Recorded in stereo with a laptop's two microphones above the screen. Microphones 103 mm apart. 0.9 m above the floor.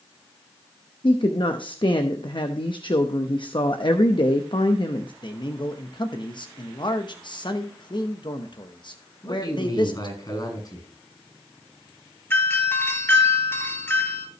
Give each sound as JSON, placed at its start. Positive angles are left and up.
{"t": 1.0, "sound": "a woman speaking", "side_deg": 55, "distance_m": 0.8}
{"t": 5.2, "sound": "a man speaking", "side_deg": 50, "distance_m": 0.9}
{"t": 9.2, "sound": "a man speaking", "side_deg": 45, "distance_m": 7.0}
{"t": 12.3, "sound": "a doorbell", "side_deg": 25, "distance_m": 4.0}